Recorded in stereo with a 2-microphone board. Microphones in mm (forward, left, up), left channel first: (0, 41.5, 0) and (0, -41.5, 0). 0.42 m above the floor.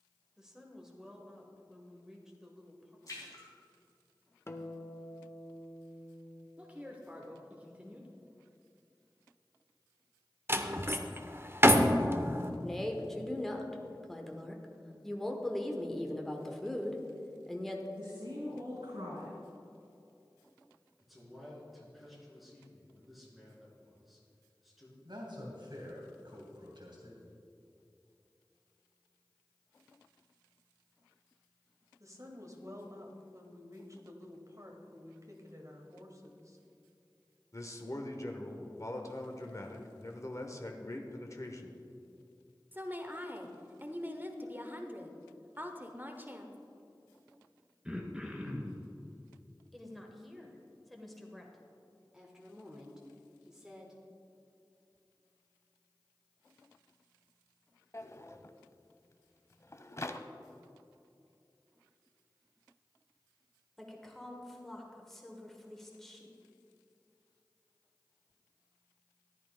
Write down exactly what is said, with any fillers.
The sun was well up when we reached the little park. Look here, Fargo, he continued. Nay, but you do not, replied the lark. You won't believe me even about the food, and yet... The same old cry. It's a wild, tempestuous evening when this man that was stood... That's unfair, Cope protested. The sun was well up when we reached the little park where we picketed our horses. This swarthy general, volatile and dramatic, nevertheless had great penetration. So may I, and you may live to be a hundred. I'll take my chance. It is not here, said Mister Brett. After a moment, he said... Like a calm flock of silver-fleeced sheep.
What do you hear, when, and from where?
0.4 s a woman speaking: 5° right (ahead or behind), 1.6 m
3.1 s a splash: 45° left (ahead or behind), 4 m
4.5 s a guitar: 30° left (ahead or behind), 0.8 m
6.6 s a man speaking: 15° right (ahead or behind), 1.0 m
10.5 s a door slam: 30° right (ahead or behind), 0.6 m
12.6 s a woman speaking: 5° left (ahead or behind), 1.1 m
18.0 s a woman speaking: 70° right (ahead or behind), 4 m
21.0 s a man speaking: centre (ahead or behind), 4.5 m
25.1 s a man speaking: 65° right (ahead or behind), 2.5 m
32.0 s a woman speaking: 40° right (ahead or behind), 1.5 m
37.5 s a man speaking: 40° left (ahead or behind), 1.0 m
42.7 s a woman speaking: 25° right (ahead or behind), 0.9 m
47.9 s throat clearing: 10° right (ahead or behind), 1.3 m
49.7 s a woman speaking: centre (ahead or behind), 1.6 m
52.1 s a woman speaking: 5° right (ahead or behind), 1.1 m
57.9 s a drawer: 35° left (ahead or behind), 0.5 m
63.8 s a woman speaking: 5° left (ahead or behind), 1.7 m